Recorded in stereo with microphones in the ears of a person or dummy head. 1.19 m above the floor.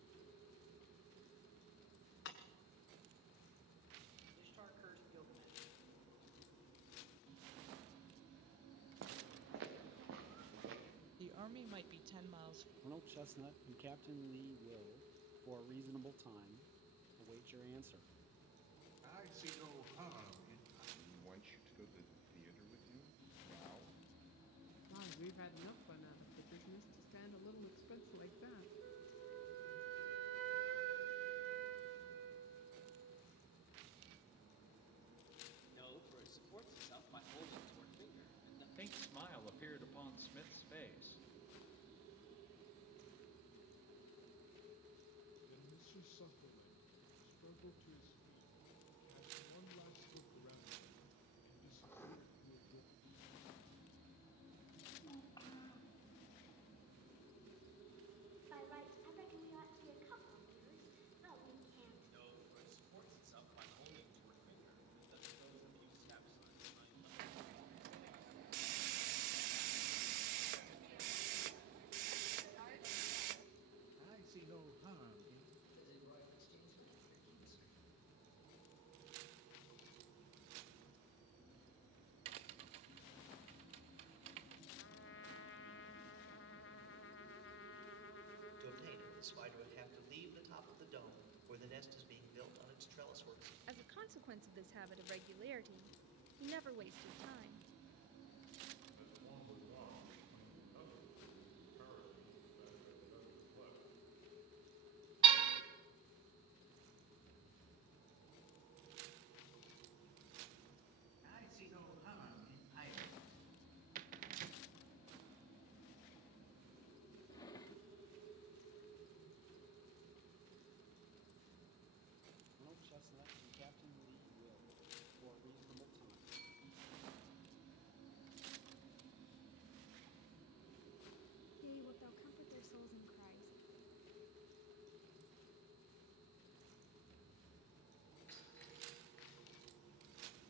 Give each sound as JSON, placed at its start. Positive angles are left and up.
{"t": 2.2, "sound": "breaking glass", "side_deg": 50, "distance_m": 1.6}
{"t": 4.4, "sound": "a man speaking", "side_deg": -30, "distance_m": 2.5}
{"t": 9.0, "sound": "footsteps", "side_deg": -70, "distance_m": 3.5}
{"t": 11.2, "sound": "a woman speaking", "side_deg": -25, "distance_m": 0.7}
{"t": 12.8, "sound": "a man speaking", "side_deg": -15, "distance_m": 0.6}
{"t": 19.0, "sound": "a man speaking", "side_deg": -20, "distance_m": 3.5}
{"t": 20.9, "sound": "a man speaking", "side_deg": -10, "distance_m": 1.2}
{"t": 24.9, "sound": "a woman speaking", "side_deg": 60, "distance_m": 0.6}
{"t": 28.8, "sound": "a flute", "side_deg": -70, "distance_m": 2.0}
{"t": 35.7, "sound": "a man speaking", "side_deg": 20, "distance_m": 3.0}
{"t": 38.8, "sound": "a man speaking", "side_deg": 5, "distance_m": 2.0}
{"t": 45.5, "sound": "a man speaking", "side_deg": 60, "distance_m": 1.0}
{"t": 51.8, "sound": "writing", "side_deg": 10, "distance_m": 1.7}
{"t": 55.0, "sound": "a child speaking", "side_deg": 15, "distance_m": 1.2}
{"t": 58.5, "sound": "a woman speaking", "side_deg": -10, "distance_m": 4.0}
{"t": 62.0, "sound": "a man speaking", "side_deg": -75, "distance_m": 6.0}
{"t": 67.2, "sound": "a hiss", "side_deg": -40, "distance_m": 0.5}
{"t": 74.0, "sound": "a man speaking", "side_deg": -20, "distance_m": 0.7}
{"t": 75.6, "sound": "a man speaking", "side_deg": 60, "distance_m": 4.5}
{"t": 82.2, "sound": "a crack", "side_deg": -25, "distance_m": 0.5}
{"t": 84.8, "sound": "a trumpet", "side_deg": 50, "distance_m": 0.9}
{"t": 88.6, "sound": "a man speaking", "side_deg": -60, "distance_m": 4.5}
{"t": 93.7, "sound": "a woman speaking", "side_deg": -55, "distance_m": 0.6}
{"t": 99.0, "sound": "a man speaking", "side_deg": -70, "distance_m": 4.5}
{"t": 105.2, "sound": "a car horn", "side_deg": -35, "distance_m": 3.0}
{"t": 111.2, "sound": "a man speaking", "side_deg": -55, "distance_m": 8.0}
{"t": 112.9, "sound": "a cupboard door", "side_deg": -45, "distance_m": 0.8}
{"t": 117.3, "sound": "a drawer", "side_deg": 20, "distance_m": 0.7}
{"t": 122.6, "sound": "a man speaking", "side_deg": -25, "distance_m": 1.2}
{"t": 126.3, "sound": "a bell", "side_deg": 45, "distance_m": 9.5}
{"t": 131.6, "sound": "a woman speaking", "side_deg": 75, "distance_m": 0.5}
{"t": 138.3, "sound": "breaking glass", "side_deg": 5, "distance_m": 7.5}